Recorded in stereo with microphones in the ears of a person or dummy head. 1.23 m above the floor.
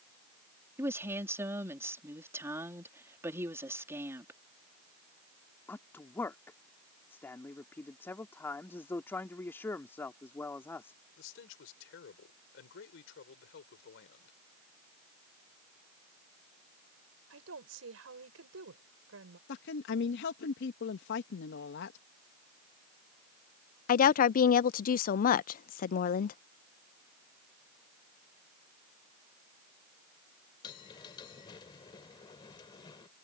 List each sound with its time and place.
0.8 s a woman speaking: 15° right (ahead or behind)
5.7 s a man speaking: 10° left (ahead or behind)
11.2 s a man speaking: 75° left (ahead or behind)
17.3 s a woman speaking: 85° right
19.5 s a woman speaking: 65° left (ahead or behind)
23.9 s a woman speaking: 45° left (ahead or behind)
30.6 s a bell: 25° left (ahead or behind)